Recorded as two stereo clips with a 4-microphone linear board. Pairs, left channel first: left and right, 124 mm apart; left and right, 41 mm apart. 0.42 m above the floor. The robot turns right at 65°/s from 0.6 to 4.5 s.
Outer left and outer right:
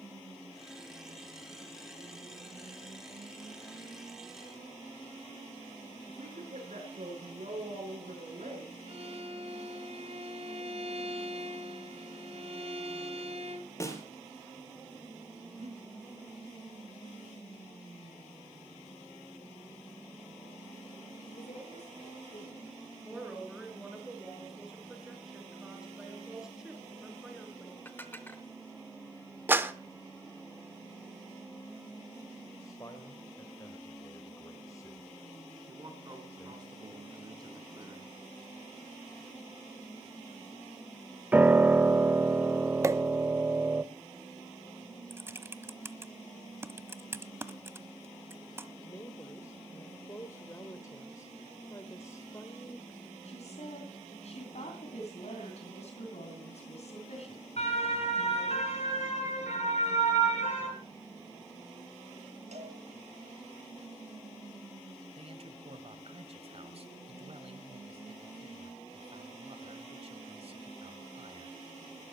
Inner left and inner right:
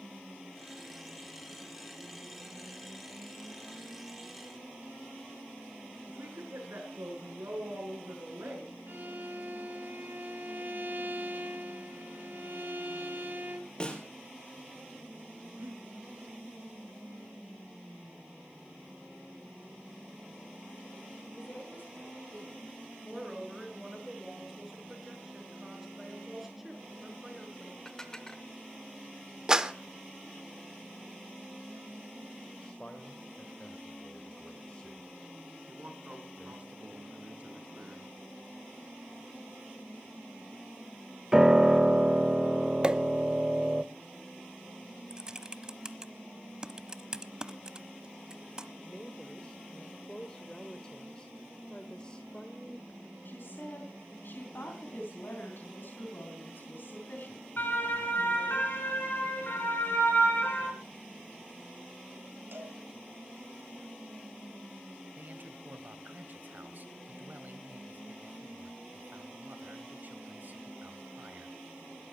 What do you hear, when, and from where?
6.1 s a woman speaking: 80° right, 7 m
8.9 s a violin: 60° right (ahead or behind), 3 m
13.8 s a snare drum: 25° left (ahead or behind), 3 m
15.6 s breathing: 70° right (ahead or behind), 2 m
21.4 s a woman speaking: 70° left (ahead or behind), 8 m
23.0 s a woman speaking: 5° right (ahead or behind), 5 m
27.9 s dishes clattering: 15° left (ahead or behind), 1.2 m
29.5 s a clap: 15° right (ahead or behind), 1.1 m
32.6 s a man speaking: 30° left (ahead or behind), 1.5 m
35.7 s a man speaking: 35° right (ahead or behind), 3.5 m
41.3 s a piano: 15° right (ahead or behind), 0.5 m
42.8 s a pop: 25° right (ahead or behind), 0.6 m
45.1 s typing on a keyboard: 20° right (ahead or behind), 1.0 m
48.8 s a woman speaking: 25° left (ahead or behind), 1.4 m
53.2 s a woman speaking: 60° left (ahead or behind), 3.5 m
57.6 s a siren: 60° left (ahead or behind), 4 m; by 60.7 s 75° left (ahead or behind), 7.5 m
62.5 s a cowbell: 70° right (ahead or behind), 3 m
65.2 s a man speaking: 55° right (ahead or behind), 1.9 m